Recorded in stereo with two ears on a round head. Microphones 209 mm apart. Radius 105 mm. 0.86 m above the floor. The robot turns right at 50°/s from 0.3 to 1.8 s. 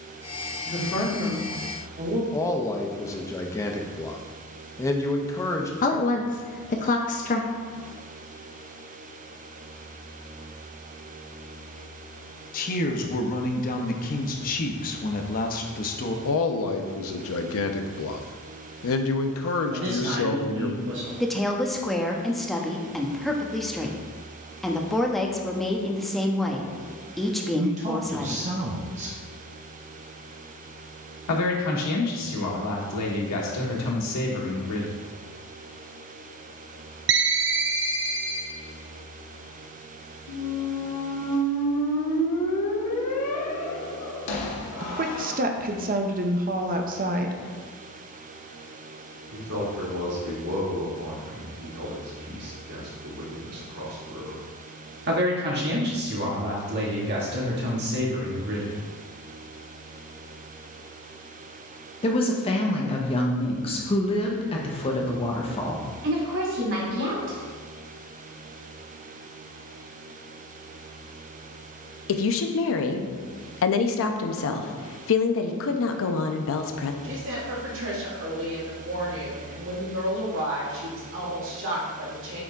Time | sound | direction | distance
0.7 | a woman speaking | 170° left | 2.0 m
2.3 | a man speaking | 15° left (ahead or behind) | 0.6 m
5.8 | a woman speaking | 35° left (ahead or behind) | 0.6 m
12.5 | a man speaking | 35° left (ahead or behind) | 0.8 m
16.2 | a man speaking | 65° left (ahead or behind) | 0.8 m
19.7 | a man speaking | 55° right (ahead or behind) | 0.9 m
21.2 | a woman speaking | centre (ahead or behind) | 0.9 m
27.6 | a man speaking | 30° right (ahead or behind) | 0.6 m
31.3 | a man speaking | 80° left | 1.6 m
37.1 | a ringtone | 50° right (ahead or behind) | 0.7 m
40.3 | a squeak | 70° left (ahead or behind) | 1.2 m
44.8 | a woman speaking | 35° right (ahead or behind) | 0.7 m
49.3 | a man speaking | 70° right (ahead or behind) | 2.5 m
55.1 | a man speaking | 50° right (ahead or behind) | 1.7 m
62.0 | a woman speaking | 25° left (ahead or behind) | 1.0 m
66.0 | a woman speaking | 55° right (ahead or behind) | 2.5 m
72.1 | a woman speaking | 60° left (ahead or behind) | 0.7 m
77.0 | a woman speaking | 60° right (ahead or behind) | 2.0 m